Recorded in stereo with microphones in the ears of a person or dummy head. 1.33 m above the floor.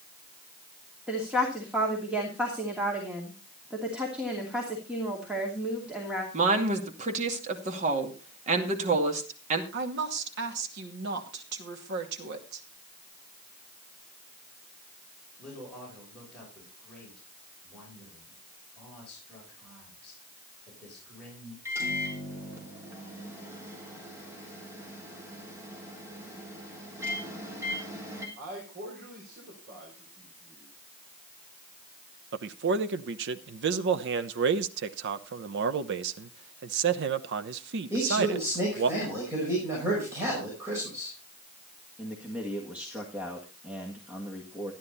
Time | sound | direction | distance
1.1 | a woman speaking | 10° right (ahead or behind) | 2.5 m
6.3 | a woman speaking | 40° right (ahead or behind) | 2 m
9.7 | a woman speaking | 65° right (ahead or behind) | 2.5 m
15.4 | a man speaking | 5° left (ahead or behind) | 7.5 m
21.6 | a microwave | 15° right (ahead or behind) | 3.5 m
28.4 | a man speaking | 50° right (ahead or behind) | 4.5 m
32.3 | a man speaking | 65° right (ahead or behind) | 0.9 m
37.9 | a man speaking | 20° right (ahead or behind) | 5.5 m
42.0 | a man speaking | 5° right (ahead or behind) | 1.8 m